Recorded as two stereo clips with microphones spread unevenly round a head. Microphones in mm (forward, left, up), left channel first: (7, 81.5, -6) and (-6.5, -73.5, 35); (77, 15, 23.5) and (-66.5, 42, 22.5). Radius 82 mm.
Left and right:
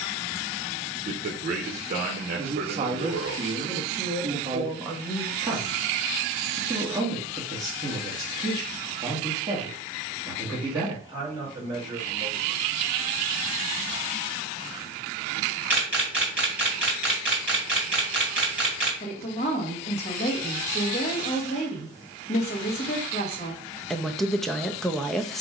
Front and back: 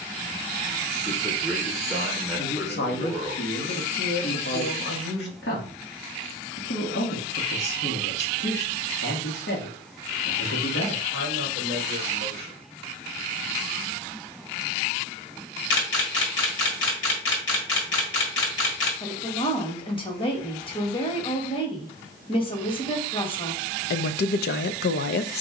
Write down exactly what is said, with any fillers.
It's the greatest diamond expert in the world. Fear would appear in the form of unused courage. He will only put this in an execution and be steady. Nothing could be better. I'm not the measure of emotion. But it belonged, until lately, to a very old lady, Miss Elizabeth Russell. And what did the giant Goliath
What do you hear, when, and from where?
1.1 s a man speaking: 95° right, 1.0 m
2.4 s a man speaking: 35° right, 1.2 m
3.7 s a woman speaking: 15° right, 1.2 m
5.4 s a man speaking: 20° right, 1.4 m
11.1 s a man speaking: 40° right, 2 m
15.7 s a camera shutter: 20° right, 1.8 m
19.0 s a woman speaking: 45° left, 1.5 m
23.9 s a woman speaking: straight ahead, 0.5 m